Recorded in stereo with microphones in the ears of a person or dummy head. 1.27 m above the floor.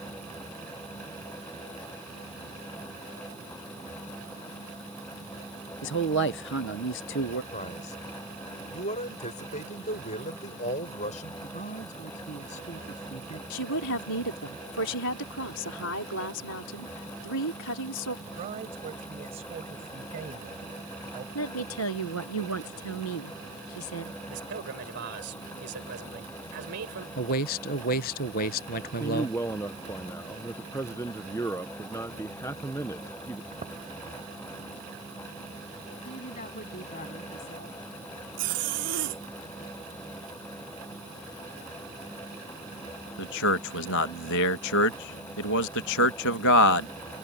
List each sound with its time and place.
5.8 s a man speaking: 50° left (ahead or behind)
7.5 s a man speaking: 40° left (ahead or behind)
11.4 s a man speaking: 45° left (ahead or behind)
13.5 s a woman speaking: 65° left (ahead or behind)
18.2 s a man speaking: 35° right (ahead or behind)
21.4 s a woman speaking: 65° left (ahead or behind)
24.3 s a man speaking: 55° right (ahead or behind)
27.1 s a man speaking: 45° left (ahead or behind)
29.0 s a man speaking: 15° left (ahead or behind)
33.5 s footsteps: 25° right (ahead or behind); by 34.6 s 30° right (ahead or behind)
36.0 s a woman speaking: 40° left (ahead or behind)
38.4 s a zipper: 60° right (ahead or behind)
43.2 s a man speaking: 65° left (ahead or behind)